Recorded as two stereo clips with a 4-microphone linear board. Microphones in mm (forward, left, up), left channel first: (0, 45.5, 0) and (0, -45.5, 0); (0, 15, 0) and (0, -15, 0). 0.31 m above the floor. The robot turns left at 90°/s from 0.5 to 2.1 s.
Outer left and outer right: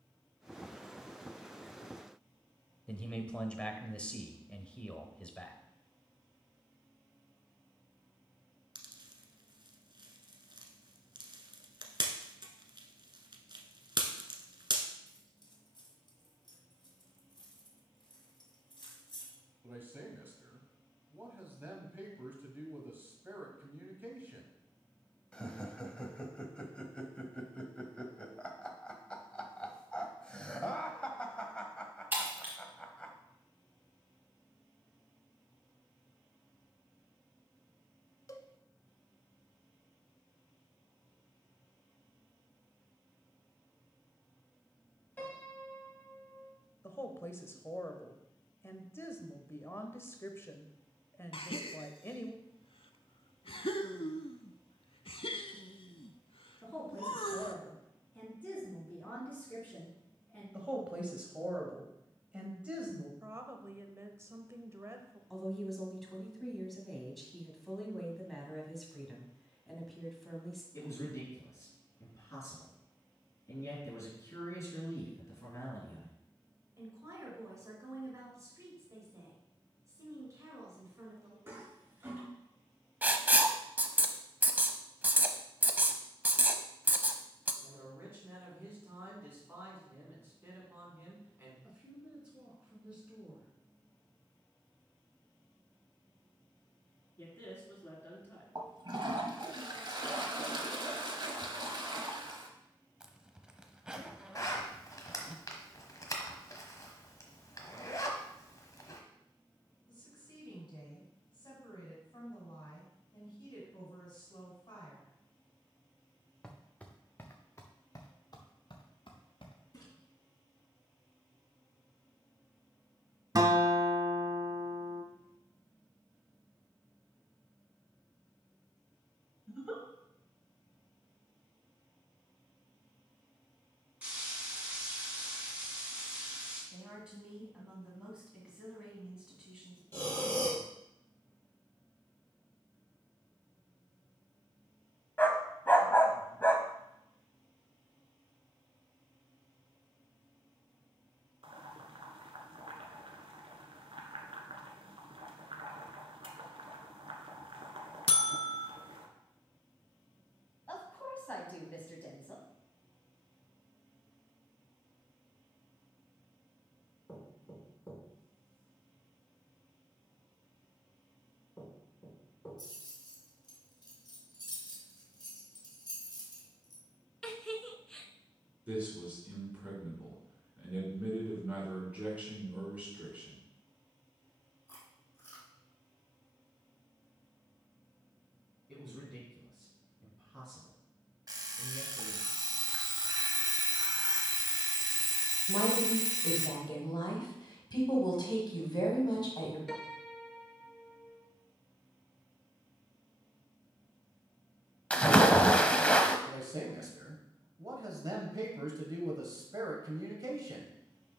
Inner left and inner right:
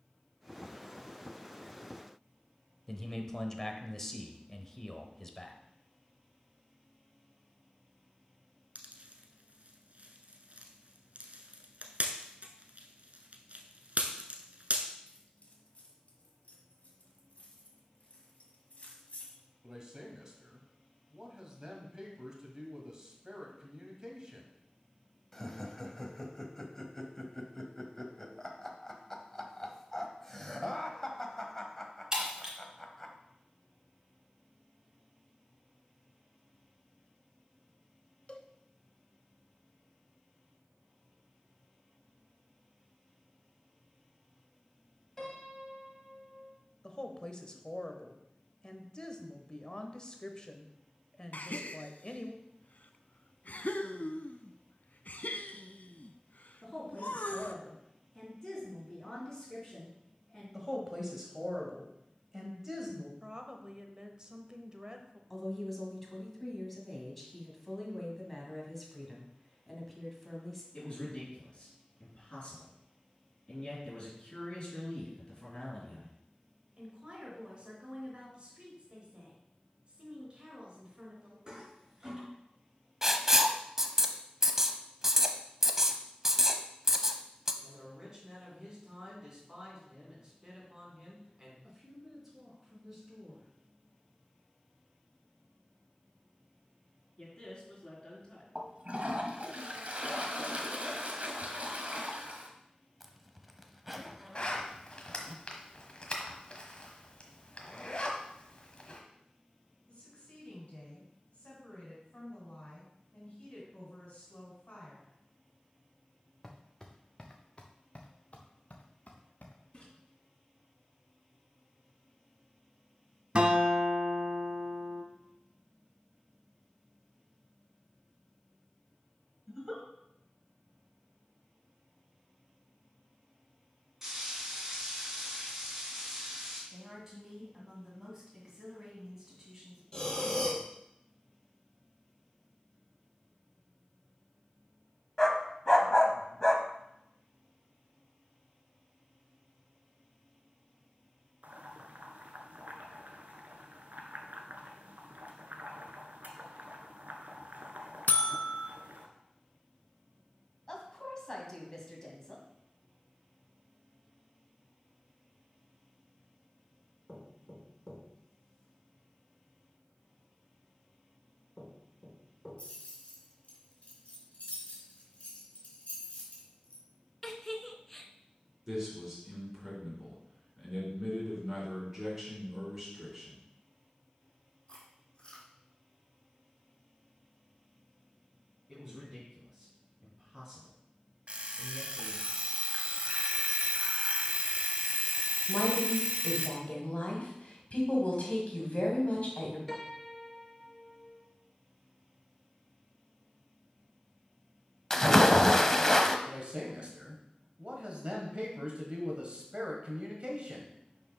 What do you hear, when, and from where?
2.9 s a man speaking: 15° left (ahead or behind), 0.9 m
8.8 s a pop: 55° right (ahead or behind), 1.0 m
15.1 s keys jangling: 55° left (ahead or behind), 1.6 m
19.6 s a man speaking: 20° right (ahead or behind), 1.7 m
25.3 s laughter: 10° left (ahead or behind), 1.3 m
32.1 s breaking glass: 20° right (ahead or behind), 2 m
38.3 s a cowbell: 40° left (ahead or behind), 0.6 m
45.2 s a piano: 20° left (ahead or behind), 1.9 m
46.8 s a woman speaking: 30° left (ahead or behind), 1.0 m
51.3 s a gasp: 80° left, 0.6 m
56.6 s a woman speaking: 20° left (ahead or behind), 4 m
60.5 s a woman speaking: 15° right (ahead or behind), 1.5 m
63.2 s a woman speaking: 30° right (ahead or behind), 1.0 m
65.3 s a woman speaking: centre (ahead or behind), 2 m
70.7 s a man speaking: 35° left (ahead or behind), 4 m
76.8 s a woman speaking: 35° right (ahead or behind), 3 m
81.5 s a toilet flushing: 25° right (ahead or behind), 4 m
83.0 s writing: 20° right (ahead or behind), 0.6 m
87.6 s a man speaking: 25° right (ahead or behind), 3.5 m
91.6 s a woman speaking: 10° right (ahead or behind), 4 m
97.2 s a man speaking: 25° left (ahead or behind), 3.5 m
98.5 s a toilet flushing: 55° right (ahead or behind), 1.2 m
103.0 s a zipper: 10° right (ahead or behind), 0.8 m
104.3 s a zipper: 40° left (ahead or behind), 1.2 m
109.9 s a woman speaking: 50° left (ahead or behind), 2.5 m
116.4 s footsteps: 10° left (ahead or behind), 1.7 m; by 119.6 s 70° left (ahead or behind), 1.9 m
119.7 s a splash: 40° left (ahead or behind), 2.5 m
123.3 s a guitar: 40° right (ahead or behind), 0.9 m
129.5 s a giggle: 10° right (ahead or behind), 1.5 m
134.0 s frying: 15° right (ahead or behind), 3.5 m
136.7 s a woman speaking: 10° right (ahead or behind), 2.5 m
139.9 s breathing: 25° left (ahead or behind), 2.5 m
145.2 s a dog barking: 20° left (ahead or behind), 0.8 m
151.4 s boiling: 85° right, 1.2 m
158.1 s a buzzer: 80° left, 0.6 m
160.7 s a woman speaking: 15° left (ahead or behind), 2 m
167.1 s knocking: 20° left (ahead or behind), 3 m
172.6 s keys jangling: 45° left (ahead or behind), 3 m
177.2 s a giggle: 5° left (ahead or behind), 0.7 m
178.7 s a man speaking: 15° right (ahead or behind), 4 m
184.7 s chewing: 25° left (ahead or behind), 3.5 m
188.7 s a man speaking: 5° right (ahead or behind), 3 m
191.3 s an alarm clock: 45° right (ahead or behind), 1.0 m
195.5 s a woman speaking: 55° left (ahead or behind), 2.5 m
199.7 s a piano: 5° left (ahead or behind), 1.3 m
204.9 s a splash: 15° left (ahead or behind), 0.7 m
206.3 s a man speaking: 45° right (ahead or behind), 1.6 m